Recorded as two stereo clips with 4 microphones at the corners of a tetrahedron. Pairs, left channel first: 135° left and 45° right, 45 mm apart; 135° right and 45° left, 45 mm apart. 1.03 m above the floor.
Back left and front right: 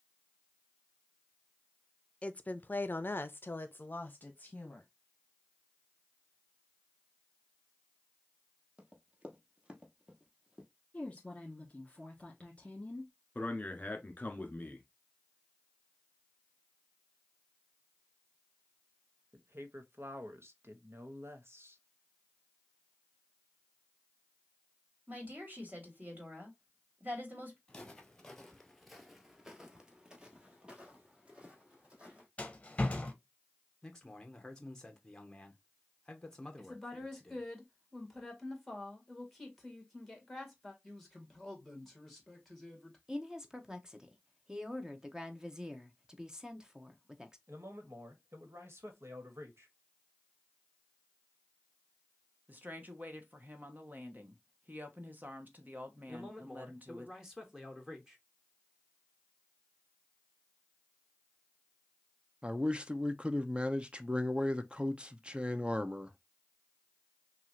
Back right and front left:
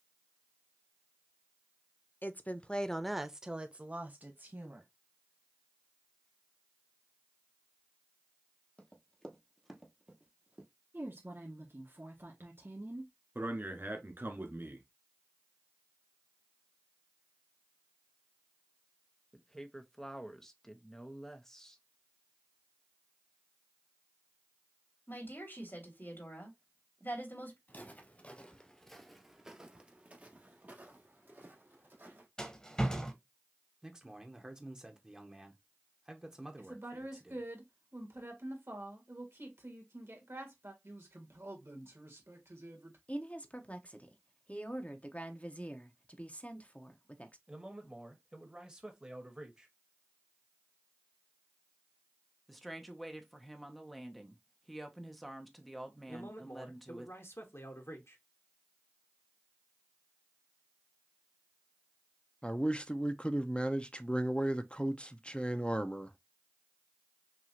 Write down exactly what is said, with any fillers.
It's been played on us till it's lost its humor. Here's what I'm looking for, thought D'Artagnan. Put on your hat and come with me. The paper flowers did no less. My dear, she said to Theodora, that is the most... Next morning, the herdsman said to the young man, I've got some other if work for you to do. If the butter is good, when put up in the fall, it will keep till you can get grass buck. He was compelled then to respect his advert. In his perplexity, he ordered the Grand Vizier to be sent for with ex... In a moment more, it would rise swiftly out of reach. The stranger waited for him on the landing. He opened his arms to the old man and more, led him to it. Would rise swiftly out of reach. I wish that we could have managed to bring away the coats of chain armor.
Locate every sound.
2.2 s a woman speaking: 170° right, 0.6 m; by 4.9 s 80° left, 1.1 m
8.8 s running footsteps: 95° right, 1.2 m; by 10.7 s 25° left, 1.3 m
10.9 s a woman speaking: 75° left, 1.6 m
13.3 s a man speaking: 75° left, 1.4 m
19.3 s a woman speaking: 55° right, 0.9 m
25.1 s a woman speaking: 100° right, 2.5 m
27.7 s footsteps: 155° right, 1.4 m; by 32.3 s 20° left, 2.5 m
32.4 s a rattle: 165° left, 0.9 m
33.8 s a man speaking: 85° left, 0.8 m
36.6 s a woman speaking: 45° left, 1.9 m
40.8 s a man speaking: 50° left, 1.8 m
43.1 s a woman speaking: 110° right, 0.8 m
47.5 s a man speaking: 25° right, 1.4 m
52.5 s a woman speaking: 45° right, 0.9 m
56.1 s a man speaking: 125° right, 1.2 m
62.4 s a man speaking: 90° right, 0.6 m